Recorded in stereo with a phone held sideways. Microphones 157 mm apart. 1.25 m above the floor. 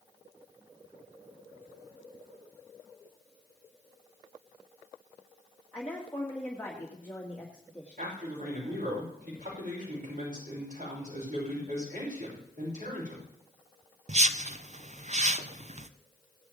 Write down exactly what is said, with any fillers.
I now formally invite you to join the expedition. After the reign of Nero, depopulation commenced in towns as noted as Antium and Tarentum.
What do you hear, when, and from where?
5.7 s a woman speaking: 10° left (ahead or behind), 1.7 m
8.0 s a man speaking: 70° right (ahead or behind), 5.5 m
14.1 s a whoosh: 50° right (ahead or behind), 0.5 m